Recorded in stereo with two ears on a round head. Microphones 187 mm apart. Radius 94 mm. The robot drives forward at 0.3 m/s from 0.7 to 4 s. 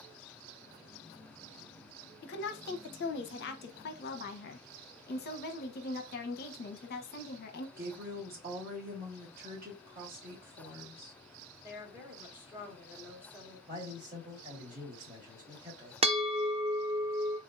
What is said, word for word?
You could not think the Tilneys had acted quite well by her, in so readily giving up their engagement without sending her any... Gabriel was already among the turgid prostate forms. They are very much stronger than those some... By these simple and ingenious measures, we kept our...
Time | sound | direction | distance
2.2 | a woman speaking | 50° left (ahead or behind) | 0.7 m
7.8 | a woman speaking | 45° right (ahead or behind) | 1.6 m
11.6 | a woman speaking | 10° right (ahead or behind) | 1.7 m
13.7 | a man speaking | 40° right (ahead or behind) | 3 m
16.0 | a bell | 30° right (ahead or behind) | 0.6 m